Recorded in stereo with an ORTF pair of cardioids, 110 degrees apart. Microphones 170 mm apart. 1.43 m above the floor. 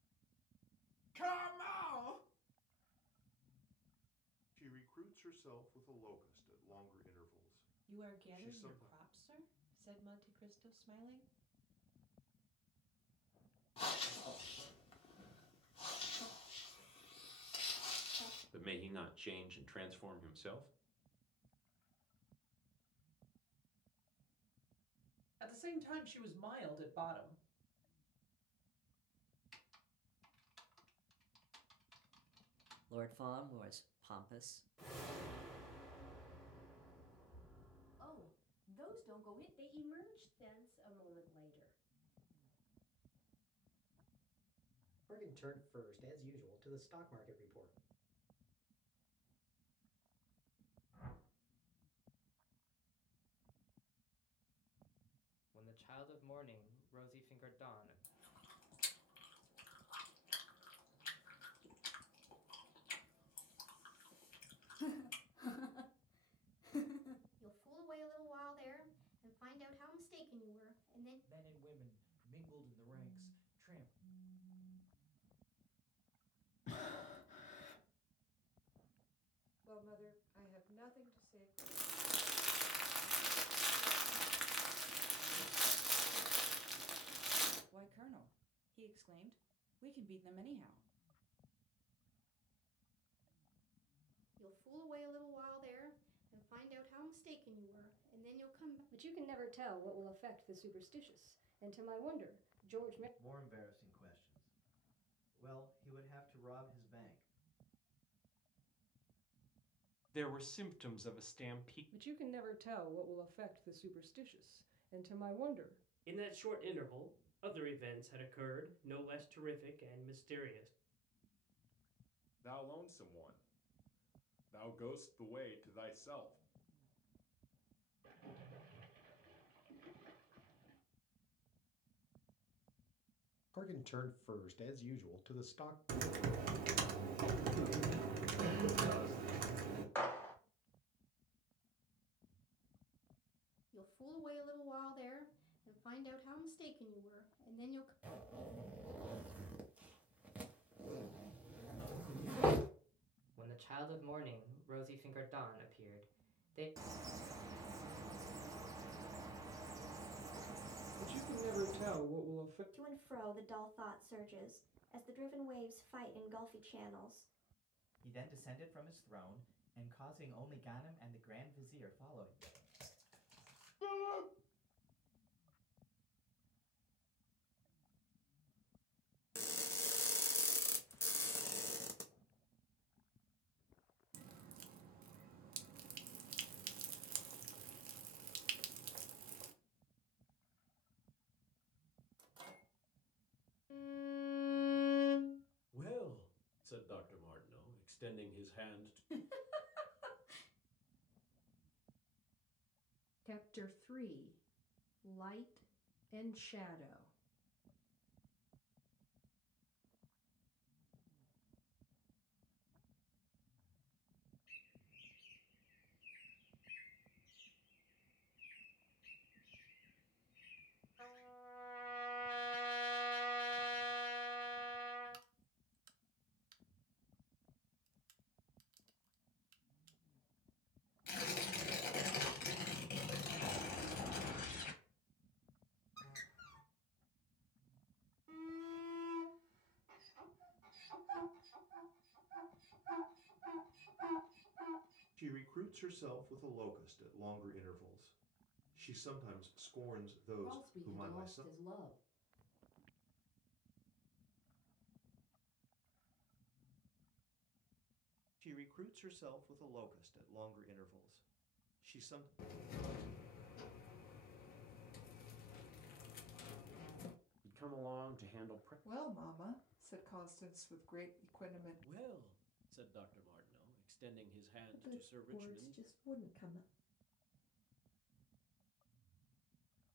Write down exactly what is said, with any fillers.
Come on! She recruits herself with a locust at longer intervals. You are gathering your crops, sir? Said Monte Cristo, smiling. But may he not change and transform himself? At the same time, she was mild at bottom. Lord Fawn was pompous. Oh, those don't go in. They emerged thence a moment later. Morgan turned first, as usual, to the stock market report. When the child of morning, rosy-fingered dawn, you'll fool away a little while there and find out how mistaken you were, and then men and women mingled in the ranks, tramp. Well, Mother, I have nothing to say. Why, Colonel, he exclaimed, we can beat them anyhow. You'll fool away a little while there and find out how mistaken you were, and then you'll come back. But you can never tell what will affect the superstitious. And to my wonder, George... Ma- More embarrassing questions. Well, he would have to rob his bank. There were symptoms of a stampede. But you can never tell what will affect the superstitious. And to my wonder... In that short interval, other events had occurred, no less terrific and mysterious. Thou lonesome one, thou goest the way to thyself. Morgan turned first, as usual, to the stock. You'll fool away a little while there and find out how mistaken you were, and then you'll... When the child of morning, rosy-fingered dawn, appeared, they... But you can never tell what will affect... To and fro the dull thought surges, as the driven waves fight in gulfy channels. He then descended from his throne, and causing only Ghanem and the Grand Vizier follow him. Well, said Doctor Martineau, extending his hand to... Chapter three, Light and Shadow. She recruits herself with a locust at longer intervals. She sometimes scorns those whom I myself... His love. She recruits herself with a locust at longer intervals. She some... You come along to handle... Pre- well, Mama, said Constance with great equanimity. Well, said Doctor Martineau, extending his hand to Sir Richmond. The words just wouldn't come up.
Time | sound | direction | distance
1.1 | a shout | 5° left | 1.4 m
4.6 | a man speaking | 10° left | 0.8 m
7.9 | a woman speaking | 35° right | 0.9 m
13.8 | breathing | 35° left | 0.7 m
18.5 | a man speaking | 5° right | 0.8 m
25.4 | a woman speaking | 60° right | 0.9 m
29.5 | typing on a keyboard | straight ahead | 0.9 m
32.9 | a man speaking | 65° right | 0.5 m
34.8 | a whoosh | straight ahead | 1.1 m
38.0 | a woman speaking | 15° left | 1.1 m
39.6 | a woman speaking | 20° left | 1.0 m
45.1 | a man speaking | straight ahead | 0.9 m
50.9 | a whoosh | 10° left | 1.3 m
55.5 | a man speaking | 45° left | 0.6 m
58.0 | chewing | 55° left | 1.0 m
64.8 | laughter | 20° left | 0.7 m
67.4 | a woman speaking | straight ahead | 1.2 m
71.2 | a man speaking | 15° right | 0.9 m
72.9 | a phone buzzing | 55° right | 1.0 m
76.7 | breathing | 45° left | 0.6 m
79.7 | a woman speaking | 10° left | 1.1 m
81.6 | crumpling | straight ahead | 0.6 m
87.7 | a woman speaking | 40° right | 0.6 m
94.4 | a woman speaking | 50° right | 0.8 m
98.9 | a woman speaking | 45° right | 0.7 m
103.2 | a man speaking | 10° left | 1.2 m
110.1 | a man speaking | 5° left | 0.6 m
111.9 | a woman speaking | 60° right | 0.6 m
116.1 | a man speaking | 55° right | 0.8 m
122.4 | a man speaking | 15° left | 0.7 m
128.0 | a splash | 65° right | 0.9 m
133.5 | a man speaking | 35° left | 0.5 m
135.9 | typing on a keyboard | 60° right | 0.7 m
139.9 | a gunshot | 10° left | 0.7 m
143.7 | a woman speaking | 30° left | 0.8 m
148.0 | a zipper | 10° right | 0.6 m
151.8 | a doorbell | 10° left | 1.0 m
153.4 | a man speaking | 50° right | 0.8 m
156.8 | a bird | 20° right | 0.5 m
161.0 | a woman speaking | 45° right | 0.7 m
162.7 | a woman speaking | 10° right | 0.9 m
168.0 | a man speaking | 10° left | 1.2 m
172.4 | tearing paper | 5° right | 1.2 m
173.8 | a shout | 40° left | 0.6 m
179.3 | crushing | 15° left | 0.5 m
184.1 | dripping | 60° right | 0.5 m
192.2 | a microwave | 30° right | 0.6 m
193.7 | a violin | 55° left | 0.6 m
195.7 | a man speaking | 15° left | 1.0 m
199.1 | a giggle | 15° left | 0.8 m
203.2 | a woman speaking | 15° left | 0.6 m
214.5 | a bird | 70° left | 1.0 m
221.0 | a trumpet | 10° left | 1.2 m
225.1 | a crack | 55° right | 0.5 m
231.1 | tearing paper | 65° left | 1.0 m
233.3 | a whoosh | 55° left | 1.0 m
236.0 | a bird | 20° left | 1.1 m
238.3 | a shout | 65° right | 0.8 m
245.2 | a man speaking | 50° right | 0.7 m
250.4 | a woman speaking | 50° left | 0.7 m
258.4 | a man speaking | 50° right | 0.5 m
262.4 | a cupboard door | 60° left | 0.5 m
267.4 | a man speaking | 15° right | 0.6 m
268.9 | a woman speaking | 20° left | 0.7 m
271.8 | a man speaking | 55° right | 0.5 m
274.7 | a woman speaking | 45° left | 0.6 m